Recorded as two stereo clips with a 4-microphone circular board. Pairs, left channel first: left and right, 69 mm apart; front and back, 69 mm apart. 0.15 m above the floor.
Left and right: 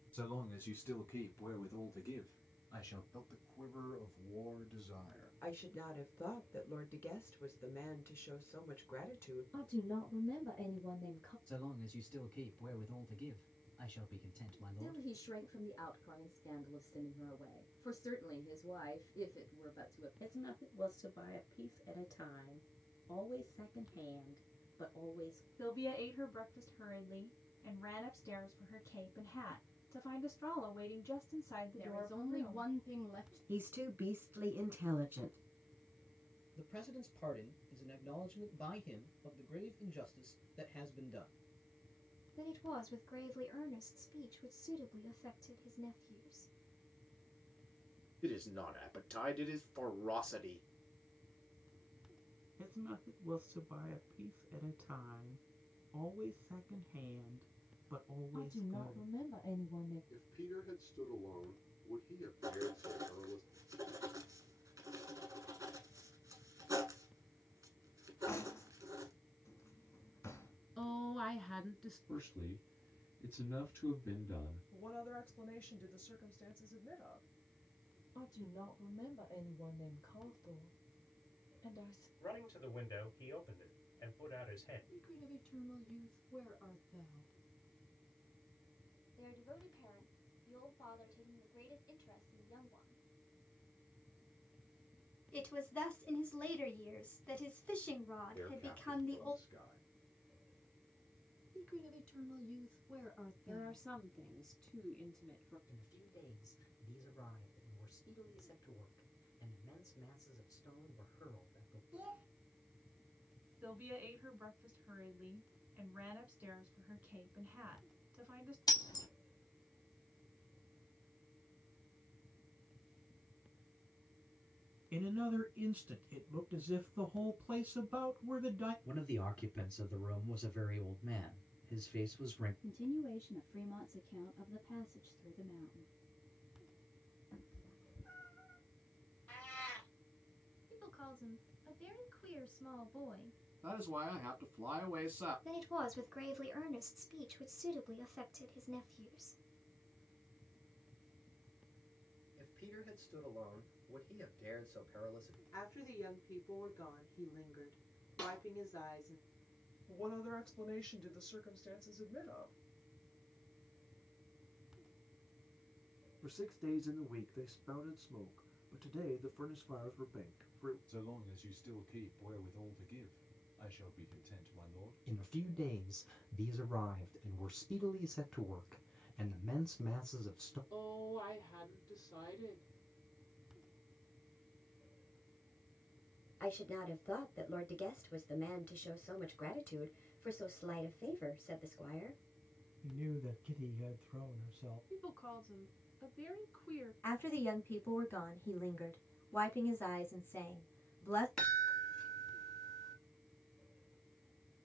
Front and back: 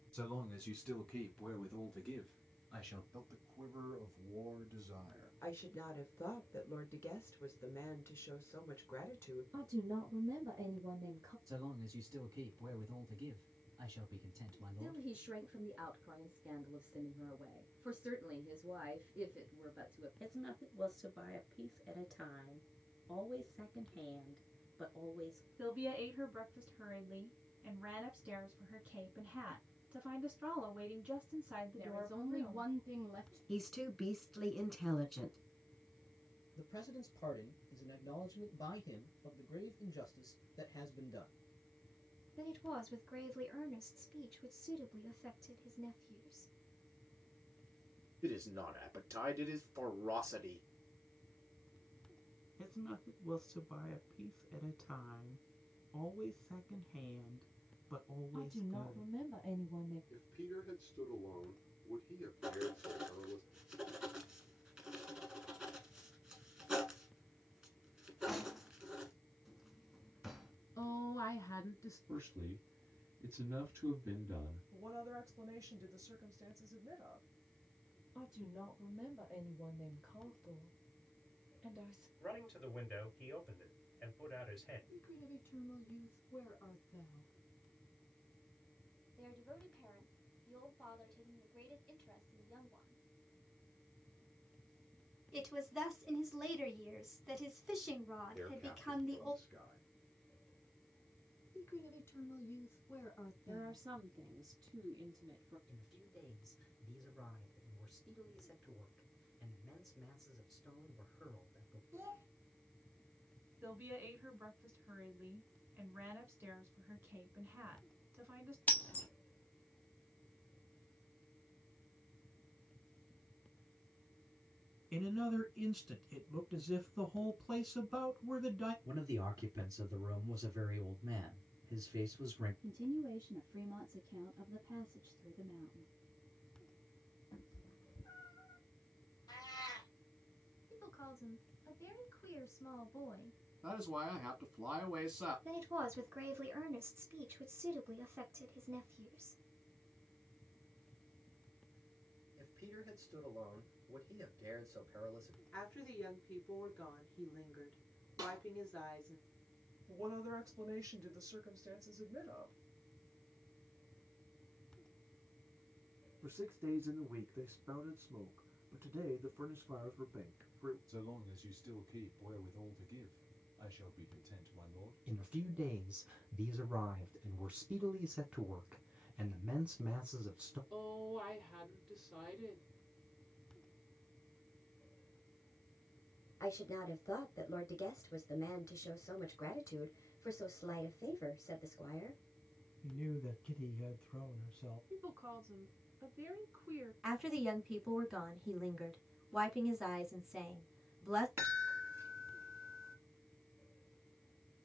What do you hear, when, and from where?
0.1 s a man speaking: 55° left, 1.6 m; by 3.0 s 85° left, 3 m
3.1 s a man speaking: 165° left, 2.5 m
5.4 s a woman speaking: 50° left, 1.6 m
9.5 s a woman speaking: 165° left, 2.5 m
11.5 s a man speaking: 155° left, 3 m
14.8 s a woman speaking: 110° left, 2 m
20.2 s a woman speaking: 85° left, 1.9 m
25.6 s a woman speaking: 115° left, 1.7 m
31.8 s a woman speaking: 145° left, 1.9 m
33.5 s a woman speaking: 85° right, 1.2 m
36.6 s a man speaking: 20° left, 2 m
42.4 s a woman speaking: 85° left, 2.5 m
48.2 s a man speaking: 160° left, 2.5 m
52.6 s a woman speaking: 70° right, 1.2 m
58.3 s a woman speaking: 90° left, 3 m
60.1 s a man speaking: 75° left, 2.5 m
62.4 s writing: 105° right, 1.1 m
68.3 s cutlery clinking: 95° left, 0.7 m
70.8 s a woman speaking: 10° left, 1.4 m
72.1 s a man speaking: 140° left, 3 m
74.7 s a woman speaking: 155° left, 1.9 m
78.2 s a woman speaking: 95° left, 2.5 m
82.2 s a man speaking: 90° left, 3 m
84.9 s a woman speaking: 20° left, 1.1 m
89.2 s a woman speaking: 90° left, 3 m
95.3 s a woman speaking: 100° left, 1.5 m
98.3 s a man speaking: 80° left, 2.5 m
101.5 s a woman speaking: 25° left, 1.5 m
103.5 s a woman speaking: 170° left, 2.5 m
105.7 s a man speaking: 85° left, 3 m
111.9 s a child speaking: 150° right, 0.9 m
113.6 s a woman speaking: 150° right, 1.7 m
118.7 s breaking glass: 70° left, 0.8 m
124.9 s a man speaking: 90° right, 1.6 m
128.8 s a man speaking: 165° left, 3 m
132.6 s a woman speaking: 140° left, 2 m
137.3 s a cat meowing: 30° left, 1.5 m
139.3 s a cat meowing: 25° left, 1.2 m
140.7 s a woman speaking: 25° left, 1.6 m
143.6 s a man speaking: 125° right, 1.8 m
145.4 s a woman speaking: straight behind, 1.7 m
152.4 s a man speaking: 150° left, 3 m
155.5 s a woman speaking: 75° left, 2.5 m
158.2 s a snare drum: 165° left, 2 m
159.9 s a woman speaking: 165° left, 2.5 m
166.2 s a man speaking: straight behind, 1.2 m
170.9 s a man speaking: 160° left, 2.5 m
175.1 s a man speaking: 150° left, 1.3 m
180.7 s a woman speaking: 90° left, 2.5 m
186.4 s a woman speaking: 35° left, 1.9 m
192.8 s a man speaking: 45° right, 1.3 m
194.9 s a woman speaking: 150° left, 1.5 m
197.0 s a woman speaking: 100° left, 1.4 m
201.4 s a chime: 160° left, 1.8 m